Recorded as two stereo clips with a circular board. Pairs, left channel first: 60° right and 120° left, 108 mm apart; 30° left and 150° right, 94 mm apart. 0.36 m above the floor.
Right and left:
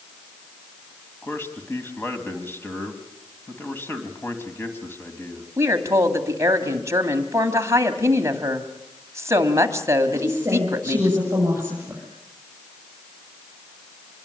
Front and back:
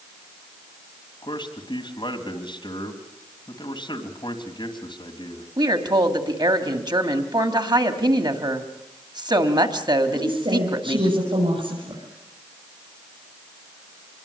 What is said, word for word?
Of course, the thieves might have been disturbed, but there were certain points against this idea. We are told that the arrogant German formed a high opinion of her, so much so that he, he secretly... She was a philosopher.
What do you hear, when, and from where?
1.2 s a man speaking: 5° left, 2.5 m
5.6 s a woman speaking: straight behind, 2.5 m
10.1 s a woman speaking: 170° right, 8 m